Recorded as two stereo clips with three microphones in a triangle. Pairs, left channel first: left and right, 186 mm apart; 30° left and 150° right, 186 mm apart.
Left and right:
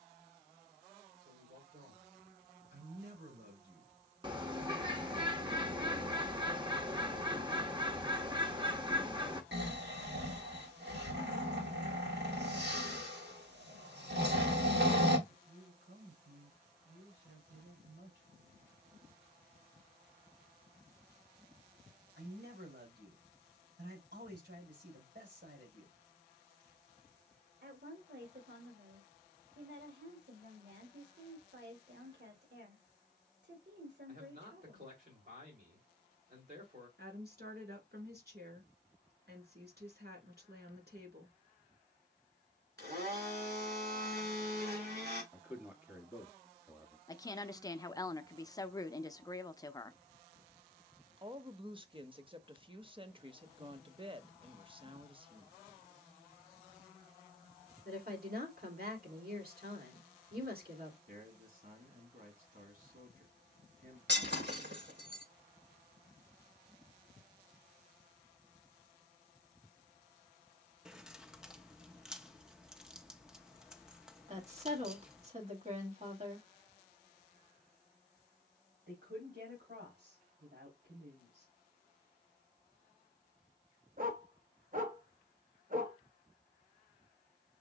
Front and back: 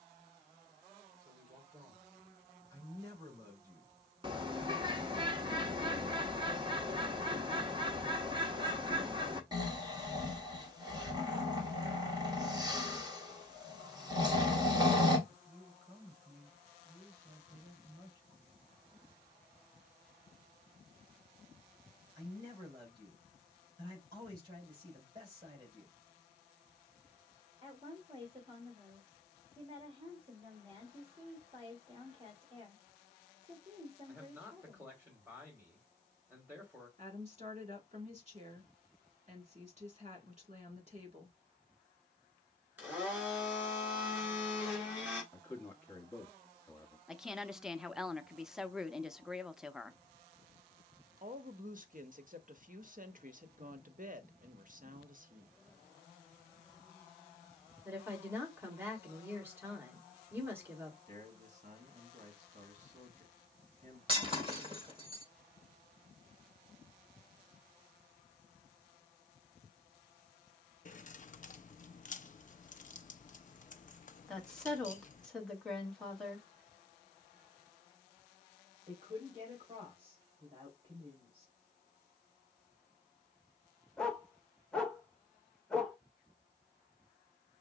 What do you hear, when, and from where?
1.2 s a man speaking: 80° right, 3 m
2.7 s a man speaking: 80° right, 5 m
4.2 s a bird: 120° right, 0.8 m
9.5 s snoring: 85° right, 1.4 m
15.3 s a woman speaking: 80° right, 4 m
22.1 s a man speaking: 85° right, 4 m
27.6 s a woman speaking: 90° right, 1.9 m
34.1 s a man speaking: 70° right, 2 m
37.0 s a woman speaking: 105° right, 2.5 m
42.8 s a blender: 70° right, 3 m
45.3 s a man speaking: 35° right, 1.2 m
47.1 s a woman speaking: 125° left, 0.5 m
51.2 s a woman speaking: 145° right, 0.7 m
57.9 s a woman speaking: 70° right, 1.9 m
61.1 s a man speaking: 110° right, 1.7 m
64.1 s breaking glass: 90° right, 4.5 m
70.8 s keys jangling: 5° right, 0.5 m
74.3 s a woman speaking: 55° right, 1.6 m
78.9 s a woman speaking: 90° right, 3 m
84.0 s a dog barking: 55° right, 0.9 m